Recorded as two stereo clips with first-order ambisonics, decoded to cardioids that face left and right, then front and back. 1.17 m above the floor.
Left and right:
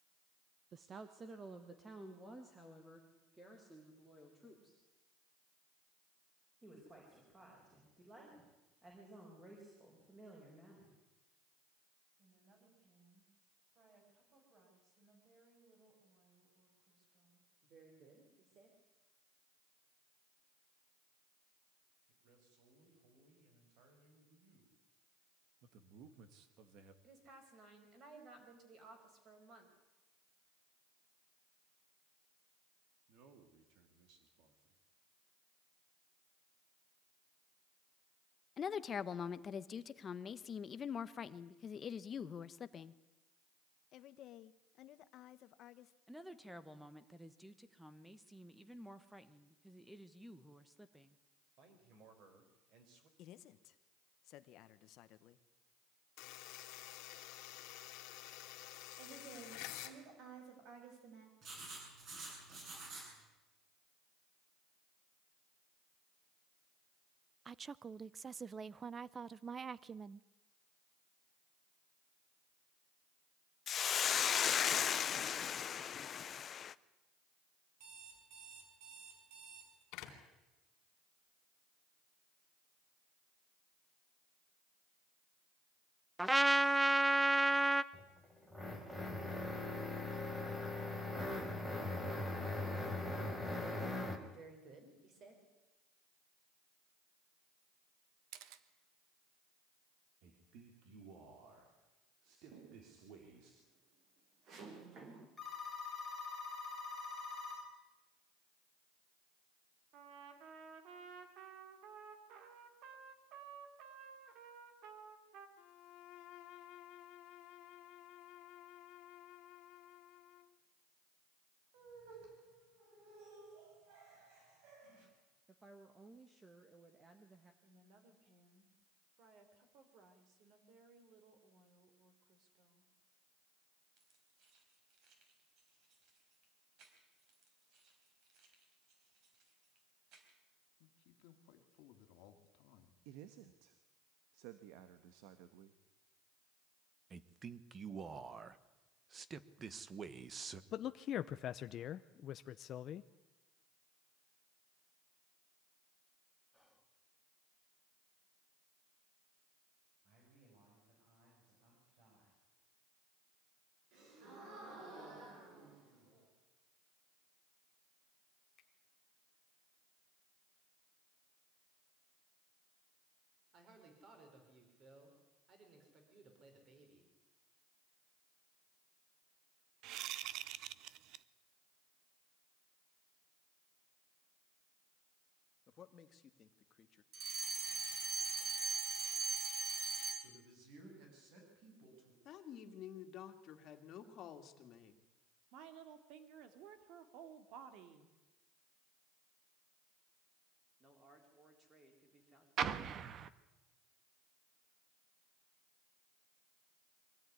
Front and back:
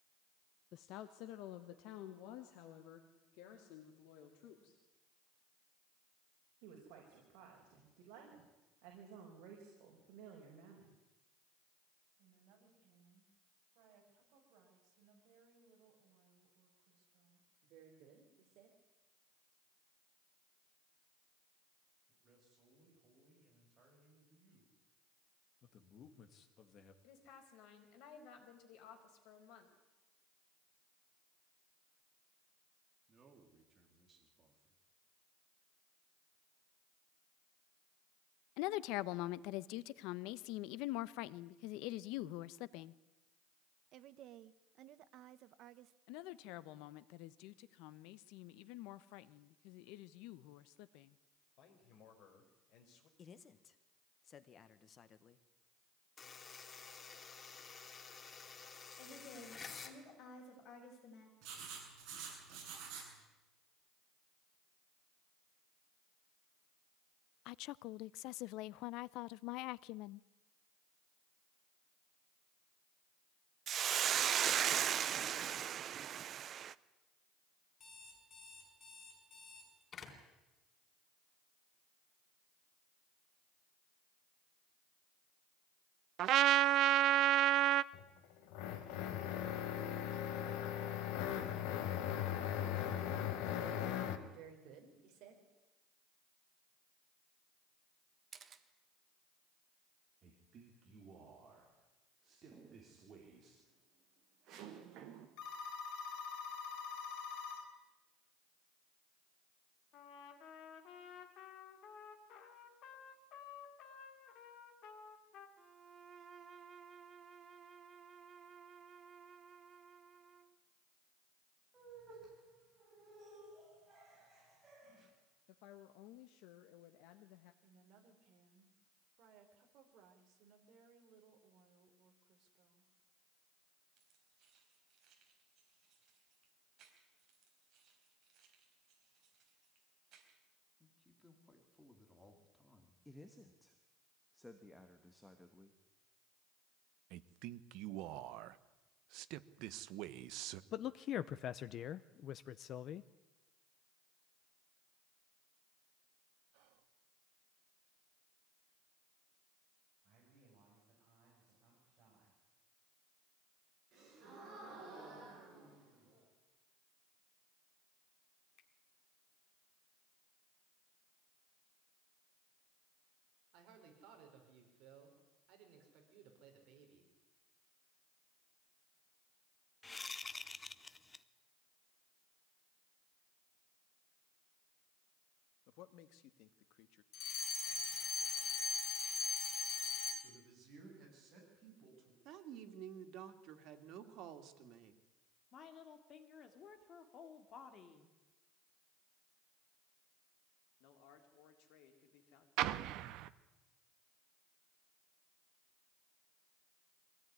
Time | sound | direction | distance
0.7 | a woman speaking | 35° right | 0.8 m
6.6 | a woman speaking | 160° right | 5 m
12.2 | a woman speaking | 145° right | 7 m
17.6 | a woman speaking | 145° right | 3.5 m
22.1 | a man speaking | 110° right | 7 m
25.6 | a man speaking | 55° right | 2 m
27.0 | a woman speaking | 30° right | 5 m
33.1 | a man speaking | 115° right | 3 m
38.6 | a woman speaking | 25° left | 0.8 m
43.9 | a woman speaking | 135° left | 1.1 m
46.1 | a woman speaking | straight ahead | 1.1 m
51.6 | a man speaking | 45° right | 4.5 m
53.2 | a man speaking | 60° left | 1.2 m
56.2 | a buzzer | 70° left | 3 m
59.0 | a woman speaking | 45° right | 7.5 m
61.4 | writing | 145° right | 9 m
67.5 | a woman speaking | 20° right | 0.5 m
73.7 | a hiss | 140° left | 0.5 m
77.8 | an alarm clock | 65° right | 7 m
79.9 | a door slam | 65° left | 3.5 m
86.2 | a trumpet | 175° right | 0.5 m
87.9 | a drill | 5° right | 2.5 m
94.3 | a woman speaking | 140° right | 5 m
98.3 | a camera shutter | 115° right | 1.3 m
100.2 | a man speaking | 120° right | 3.5 m
102.5 | footsteps | 110° right | 3 m
105.4 | a phone ringing | 10° left | 3.5 m
109.9 | a trumpet | 50° right | 2.5 m
115.6 | a violin | 120° left | 1.3 m
121.7 | laughter | 105° right | 9 m
125.5 | a woman speaking | 15° right | 1.3 m
127.6 | a woman speaking | 135° right | 4 m
134.0 | keys jangling | 130° right | 4.5 m
140.8 | a man speaking | 85° left | 2.5 m
143.1 | a man speaking | 85° right | 1.4 m
147.1 | a man speaking | 155° right | 1.1 m
150.7 | a man speaking | 45° left | 0.6 m
156.5 | whispering | straight behind | 2 m
160.0 | a man speaking | 120° right | 8 m
163.9 | a gasp | 120° right | 9 m
168.6 | a finger snap | 30° left | 2 m
173.5 | a man speaking | 145° right | 5 m
179.8 | a whoosh | 75° right | 0.6 m
185.7 | a man speaking | 30° left | 1.4 m
187.1 | a fire alarm | 40° right | 4.5 m
190.2 | a man speaking | 120° right | 8 m
192.2 | a woman speaking | 140° left | 2 m
195.5 | a woman speaking | 60° right | 2.5 m
200.8 | a man speaking | 15° right | 4 m
202.6 | an explosion | 145° right | 0.8 m